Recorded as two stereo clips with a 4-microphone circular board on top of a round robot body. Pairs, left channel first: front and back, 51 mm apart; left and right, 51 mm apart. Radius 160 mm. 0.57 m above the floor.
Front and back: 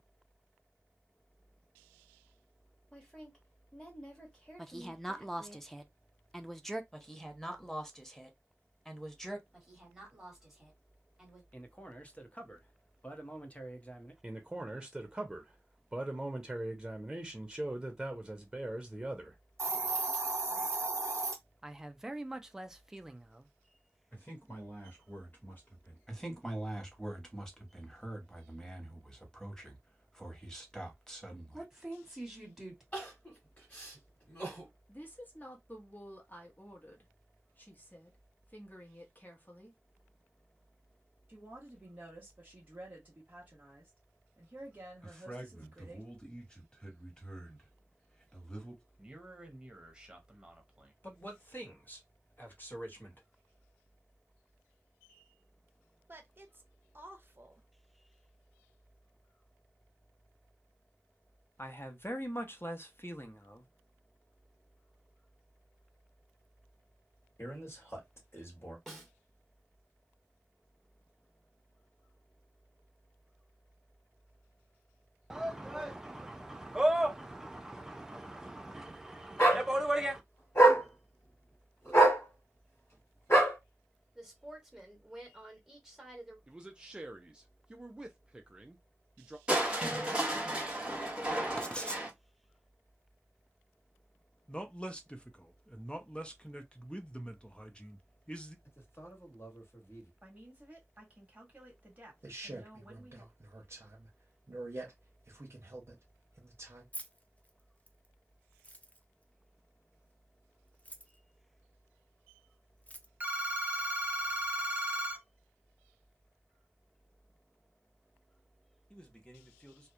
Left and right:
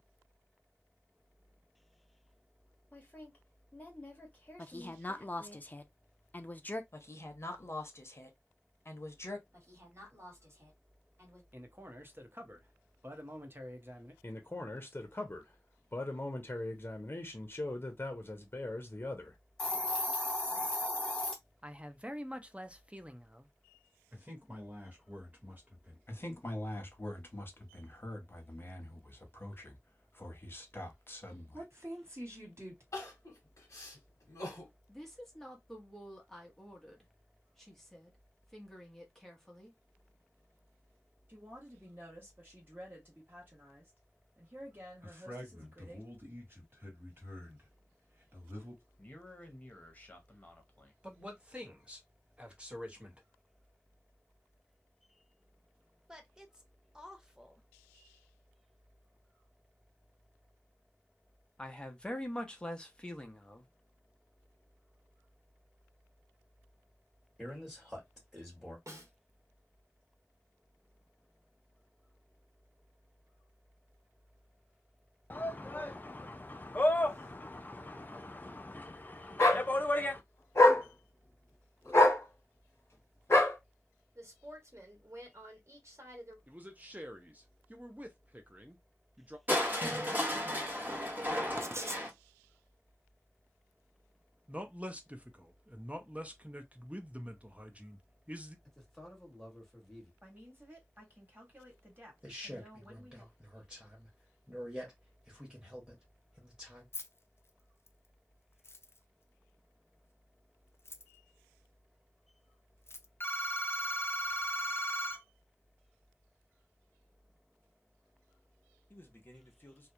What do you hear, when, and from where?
2.9 s a woman speaking: 65° left, 1.3 m
4.6 s a woman speaking: 80° left, 0.6 m
6.9 s a woman speaking: 80° left, 0.9 m
9.5 s a woman speaking: 105° right, 1.8 m
11.5 s a man speaking: 55° right, 0.9 m
14.2 s a man speaking: 110° left, 0.7 m
19.6 s a hiss: 170° left, 0.7 m
21.6 s a man speaking: 110° right, 0.6 m
24.1 s a man speaking: 40° right, 1.3 m
26.1 s a man speaking: 75° left, 1.2 m
31.5 s a woman speaking: 100° right, 1.8 m
32.9 s crying: 60° left, 1.0 m
34.9 s a woman speaking: 10° left, 1.1 m
41.3 s a woman speaking: 130° right, 1.1 m
45.0 s a man speaking: 70° right, 1.5 m
49.0 s a man speaking: 120° left, 1.0 m
51.0 s a man speaking: 30° right, 1.3 m
56.1 s a woman speaking: 160° right, 1.0 m
61.6 s a man speaking: 25° left, 0.8 m
67.4 s a man speaking: 5° right, 1.5 m
68.9 s a snare drum: 85° right, 1.1 m
75.3 s a shout: 110° left, 0.6 m
79.4 s a dog barking: 45° left, 1.1 m
84.2 s a woman speaking: 100° right, 1.5 m
86.5 s a man speaking: 120° right, 0.6 m
89.5 s crushing: 120° right, 1.2 m
91.6 s writing: 65° right, 0.6 m
94.5 s a man speaking: 50° right, 0.7 m
98.7 s a man speaking: 10° left, 1.4 m
100.2 s a woman speaking: 125° right, 1.6 m
102.2 s a man speaking: 165° right, 1.0 m
106.9 s keys jangling: 60° left, 0.6 m
113.2 s a phone ringing: 130° left, 0.8 m
118.9 s a man speaking: 65° left, 1.0 m